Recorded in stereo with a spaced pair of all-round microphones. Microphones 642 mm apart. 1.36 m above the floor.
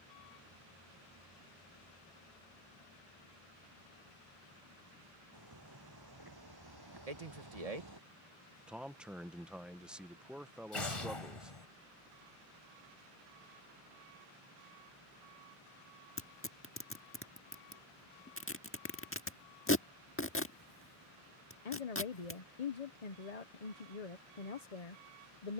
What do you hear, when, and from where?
5.3 s footsteps: 30° right (ahead or behind); by 8.0 s 35° right (ahead or behind)
7.1 s a man speaking: 65° right (ahead or behind)
8.7 s a man speaking: centre (ahead or behind)
10.7 s an explosion: 50° left (ahead or behind)
16.2 s tearing paper: 20° left (ahead or behind)
21.6 s a woman speaking: 65° left (ahead or behind)